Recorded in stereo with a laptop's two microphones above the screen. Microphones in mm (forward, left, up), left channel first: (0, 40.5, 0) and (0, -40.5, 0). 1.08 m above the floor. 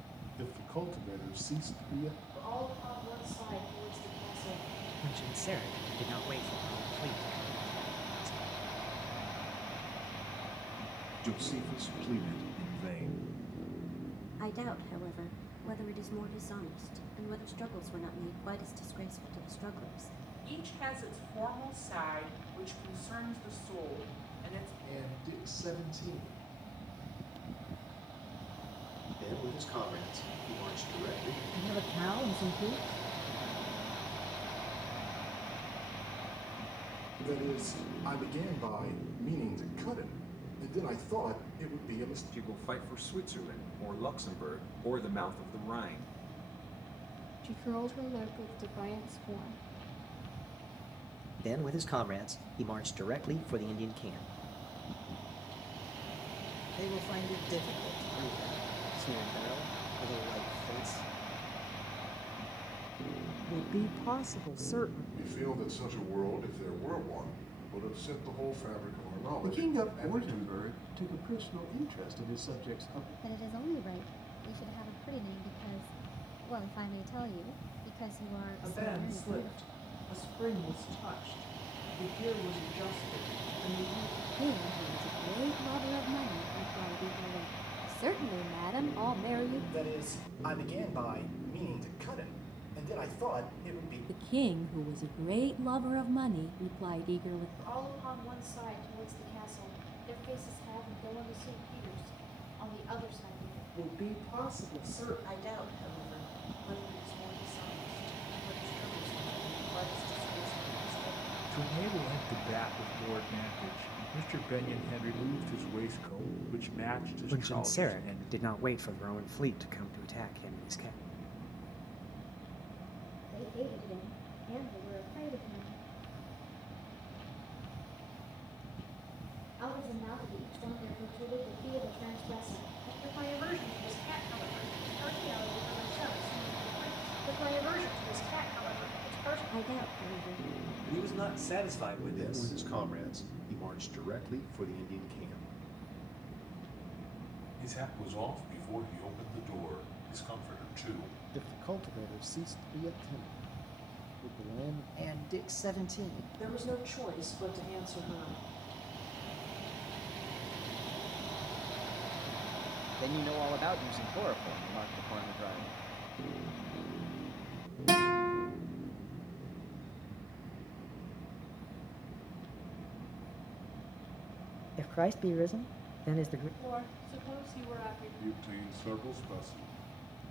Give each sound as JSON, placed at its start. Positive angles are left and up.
{"t": 0.4, "sound": "a man speaking", "side_deg": -30, "distance_m": 1.6}
{"t": 2.3, "sound": "a woman speaking", "side_deg": 5, "distance_m": 3.5}
{"t": 5.0, "sound": "a man speaking", "side_deg": -10, "distance_m": 0.5}
{"t": 11.2, "sound": "a man speaking", "side_deg": -10, "distance_m": 1.3}
{"t": 14.4, "sound": "a woman speaking", "side_deg": 45, "distance_m": 1.4}
{"t": 20.4, "sound": "a woman speaking", "side_deg": -5, "distance_m": 8.0}
{"t": 24.8, "sound": "a man speaking", "side_deg": -60, "distance_m": 3.5}
{"t": 29.2, "sound": "a man speaking", "side_deg": -5, "distance_m": 8.5}
{"t": 31.5, "sound": "a man speaking", "side_deg": -15, "distance_m": 0.9}
{"t": 37.2, "sound": "a man speaking", "side_deg": -40, "distance_m": 3.5}
{"t": 42.3, "sound": "a man speaking", "side_deg": 30, "distance_m": 1.7}
{"t": 47.4, "sound": "a woman speaking", "side_deg": -5, "distance_m": 1.3}
{"t": 51.4, "sound": "a man speaking", "side_deg": -5, "distance_m": 0.8}
{"t": 56.8, "sound": "a man speaking", "side_deg": 45, "distance_m": 1.2}
{"t": 63.3, "sound": "a woman speaking", "side_deg": 40, "distance_m": 0.5}
{"t": 65.2, "sound": "a man speaking", "side_deg": 15, "distance_m": 8.5}
{"t": 69.4, "sound": "a man speaking", "side_deg": -80, "distance_m": 1.6}
{"t": 73.2, "sound": "a woman speaking", "side_deg": 55, "distance_m": 0.6}
{"t": 78.6, "sound": "a woman speaking", "side_deg": 25, "distance_m": 9.0}
{"t": 84.2, "sound": "a woman speaking", "side_deg": -50, "distance_m": 0.8}
{"t": 89.7, "sound": "a man speaking", "side_deg": 55, "distance_m": 6.5}
{"t": 94.1, "sound": "a woman speaking", "side_deg": -85, "distance_m": 0.7}
{"t": 97.6, "sound": "a woman speaking", "side_deg": -10, "distance_m": 6.5}
{"t": 103.5, "sound": "a woman speaking", "side_deg": 30, "distance_m": 4.0}
{"t": 105.2, "sound": "a woman speaking", "side_deg": 30, "distance_m": 6.0}
{"t": 111.5, "sound": "a man speaking", "side_deg": 30, "distance_m": 1.0}
{"t": 117.3, "sound": "a man speaking", "side_deg": 50, "distance_m": 0.7}
{"t": 123.3, "sound": "a woman speaking", "side_deg": 15, "distance_m": 2.0}
{"t": 129.6, "sound": "a woman speaking", "side_deg": -15, "distance_m": 5.0}
{"t": 133.0, "sound": "a woman speaking", "side_deg": 50, "distance_m": 8.0}
{"t": 137.3, "sound": "a woman speaking", "side_deg": -30, "distance_m": 3.5}
{"t": 139.5, "sound": "a woman speaking", "side_deg": 80, "distance_m": 1.1}
{"t": 140.8, "sound": "a man speaking", "side_deg": 40, "distance_m": 3.5}
{"t": 142.2, "sound": "a man speaking", "side_deg": -5, "distance_m": 2.0}
{"t": 147.6, "sound": "a man speaking", "side_deg": 30, "distance_m": 6.5}
{"t": 151.3, "sound": "a man speaking", "side_deg": -55, "distance_m": 0.7}
{"t": 154.9, "sound": "a man speaking", "side_deg": 50, "distance_m": 1.2}
{"t": 156.4, "sound": "a woman speaking", "side_deg": 15, "distance_m": 3.0}
{"t": 163.0, "sound": "a man speaking", "side_deg": -55, "distance_m": 0.5}
{"t": 167.9, "sound": "a guitar", "side_deg": -55, "distance_m": 1.9}
{"t": 174.8, "sound": "a man speaking", "side_deg": 15, "distance_m": 0.5}
{"t": 176.6, "sound": "a woman speaking", "side_deg": 5, "distance_m": 6.0}
{"t": 178.2, "sound": "a man speaking", "side_deg": -45, "distance_m": 1.7}